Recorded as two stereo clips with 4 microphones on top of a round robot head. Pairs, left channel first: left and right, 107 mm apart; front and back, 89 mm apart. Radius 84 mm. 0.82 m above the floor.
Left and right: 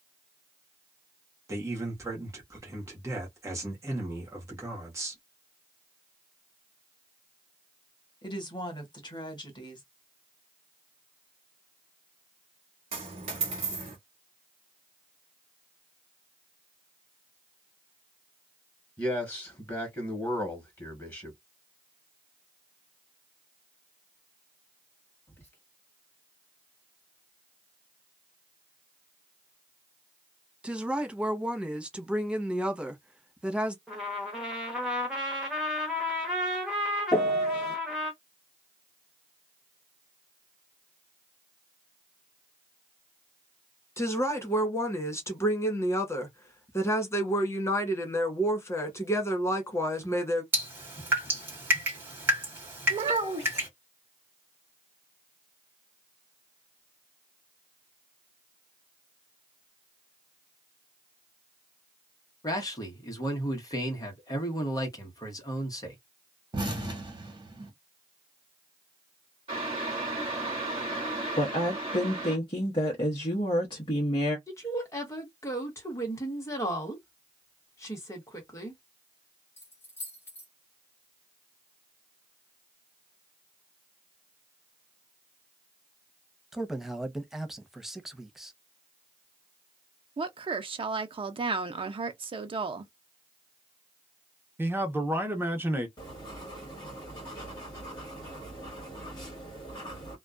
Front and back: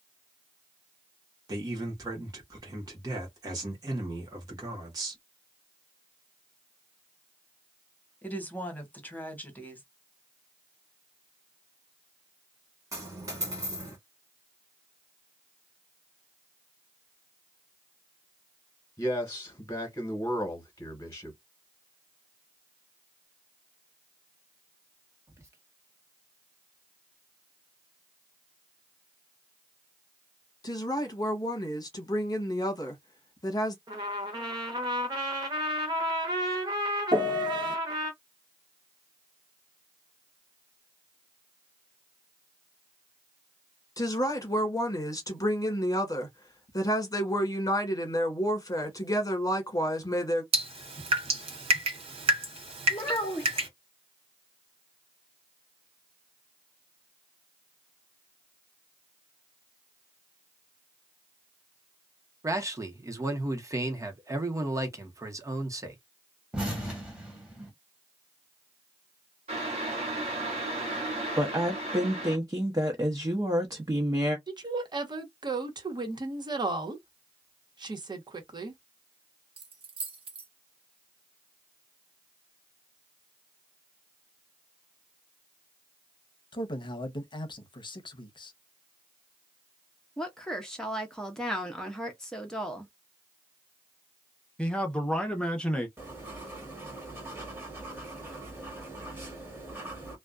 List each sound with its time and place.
1.5 s a man speaking: 145° right, 1.0 m
8.2 s a woman speaking: 65° left, 1.3 m
12.9 s a dropped coin: 120° right, 0.9 m
19.0 s a man speaking: 40° left, 1.2 m
25.3 s whispering: 150° left, 1.2 m
30.6 s a woman speaking: 10° right, 0.9 m
33.9 s a trumpet: straight behind, 0.6 m
37.1 s a piano: 175° left, 1.3 m
44.0 s a woman speaking: 35° left, 1.3 m
50.5 s dripping: 165° right, 1.2 m
52.9 s a child speaking: 65° right, 0.7 m
62.4 s a man speaking: 140° left, 1.0 m
66.5 s an explosion: 100° right, 1.2 m
69.5 s boiling: 145° right, 1.0 m
71.4 s a woman speaking: 135° left, 0.8 m
74.5 s a woman speaking: 150° left, 1.0 m
79.6 s keys jangling: 165° left, 0.9 m
86.5 s a man speaking: 5° right, 0.7 m
90.2 s a woman speaking: 80° right, 0.6 m
94.6 s a man speaking: 60° right, 0.8 m
96.0 s writing: 125° left, 1.4 m